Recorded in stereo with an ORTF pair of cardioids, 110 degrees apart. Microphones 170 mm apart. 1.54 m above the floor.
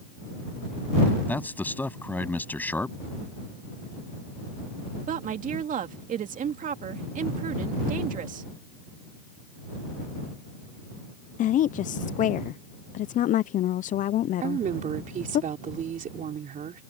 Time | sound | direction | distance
1.3 | a man speaking | 10° left | ?
5.1 | a woman speaking | 50° right | ?
11.4 | a woman speaking | 50° left | ?
14.4 | a woman speaking | 50° right | ?